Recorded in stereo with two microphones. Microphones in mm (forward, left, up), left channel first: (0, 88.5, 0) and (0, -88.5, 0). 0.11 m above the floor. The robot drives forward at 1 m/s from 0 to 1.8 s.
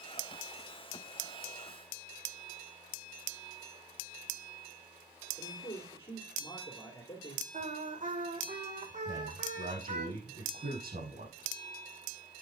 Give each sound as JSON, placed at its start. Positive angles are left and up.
{"t": 5.4, "sound": "a man speaking", "side_deg": 35, "distance_m": 2.5}
{"t": 7.5, "sound": "singing", "side_deg": -50, "distance_m": 6.0}
{"t": 9.1, "sound": "a man speaking", "side_deg": -65, "distance_m": 4.5}